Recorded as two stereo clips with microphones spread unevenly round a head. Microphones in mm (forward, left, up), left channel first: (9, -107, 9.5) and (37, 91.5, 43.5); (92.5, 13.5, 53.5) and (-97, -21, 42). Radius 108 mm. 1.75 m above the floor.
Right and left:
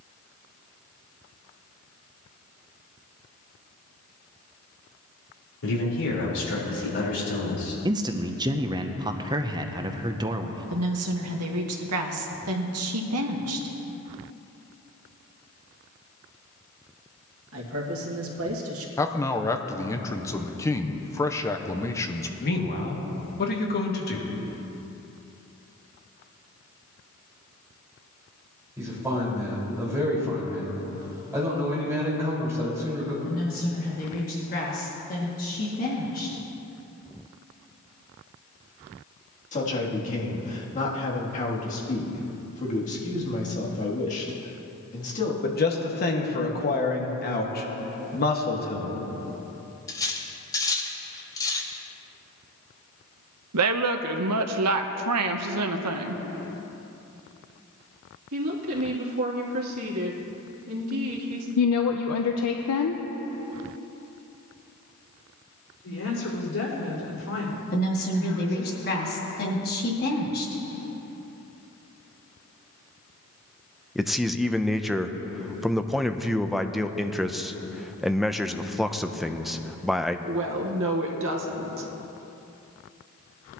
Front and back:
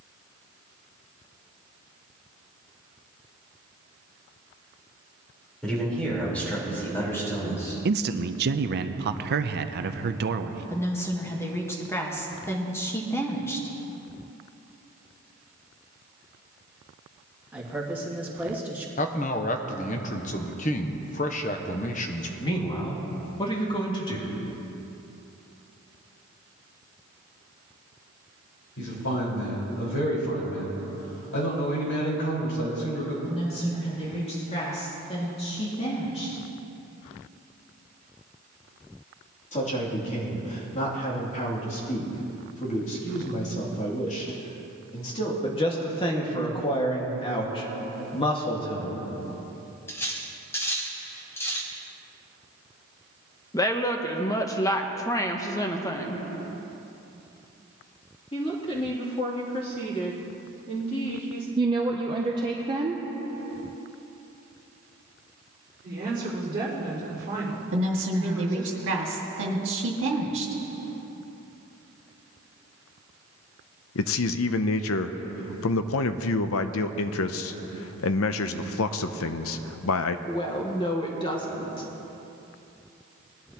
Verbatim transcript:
Instantly, Jenny Wren popped her head out of her doorway. But no sooner had they reached the grass than she vanished. Half an hour after the entrance of the king, fresh acclamations. But no sooner had they reached the grass than she vanished. But just the thing for acquiring, ouch, muscle tone. But no sooner had they reached the grass than she vanished. It sees even nature from the point of view of ideal interests and measures the flux of things by... Well, no, it doesn't.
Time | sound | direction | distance
5.6 | a man speaking | 75° right | 4 m
7.8 | a man speaking | 150° left | 0.6 m
10.7 | a woman speaking | 90° left | 1.4 m
17.5 | a man speaking | 110° left | 1.9 m
19.0 | a man speaking | 20° right | 0.7 m
22.4 | a man speaking | 55° right | 2 m
28.8 | a man speaking | 5° left | 5 m
33.2 | a woman speaking | 50° right | 2.5 m
39.5 | a man speaking | 45° right | 3 m
45.4 | a man speaking | 55° right | 1.8 m
49.9 | cutlery clinking | 30° right | 0.9 m
53.5 | a woman speaking | 85° left | 0.9 m
58.3 | a woman speaking | 75° left | 2.5 m
61.6 | a woman speaking | 100° right | 0.6 m
65.8 | a woman speaking | 100° right | 4.5 m
67.7 | a woman speaking | 145° right | 2 m
74.0 | a man speaking | 5° right | 0.6 m
80.3 | a woman speaking | 75° left | 1.3 m